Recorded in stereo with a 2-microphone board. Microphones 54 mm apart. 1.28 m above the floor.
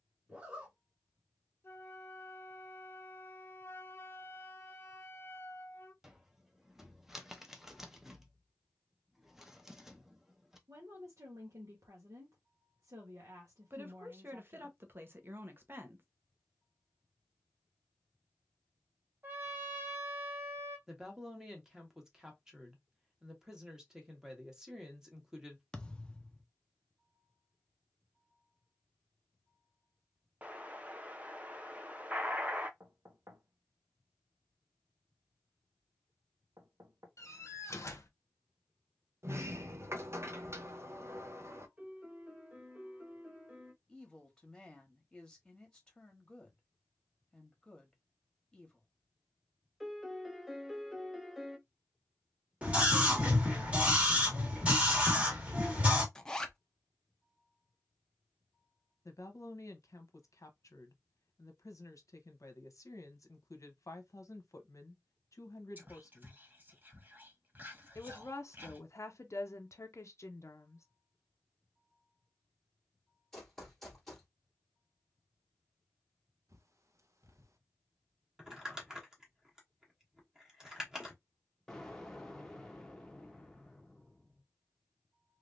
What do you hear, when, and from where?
0.3 s a zipper: 20° right (ahead or behind), 2.0 m
1.6 s a flute: 40° left (ahead or behind), 0.6 m
6.0 s a cupboard door: 5° right (ahead or behind), 0.6 m
10.7 s a woman speaking: 65° right (ahead or behind), 0.8 m
13.7 s a woman speaking: 40° right (ahead or behind), 0.8 m
19.2 s a trumpet: 40° right (ahead or behind), 1.0 m
20.9 s a woman speaking: 10° right (ahead or behind), 1.1 m
25.7 s a thud: 15° left (ahead or behind), 0.6 m
30.4 s an explosion: 25° right (ahead or behind), 0.5 m
32.8 s knocking: 55° right (ahead or behind), 0.8 m
37.2 s a door slam: 60° left (ahead or behind), 0.7 m
39.2 s a sliding door: 55° right (ahead or behind), 0.6 m
41.8 s a piano: 30° right (ahead or behind), 1.0 m
43.9 s a woman speaking: 10° left (ahead or behind), 1.2 m
49.8 s a piano: 5° right (ahead or behind), 0.5 m
52.6 s a scream: 20° right (ahead or behind), 1.4 m
56.1 s a zipper: 10° left (ahead or behind), 0.5 m
59.0 s a woman speaking: 70° left (ahead or behind), 0.8 m
65.8 s whispering: 35° right (ahead or behind), 1.0 m
68.0 s a woman speaking: 60° left (ahead or behind), 0.5 m
73.3 s running footsteps: 5° left (ahead or behind), 1.6 m
76.5 s a bird: 60° right (ahead or behind), 0.6 m
78.4 s crumpling: 15° right (ahead or behind), 1.2 m
81.7 s an explosion: 10° left (ahead or behind), 0.8 m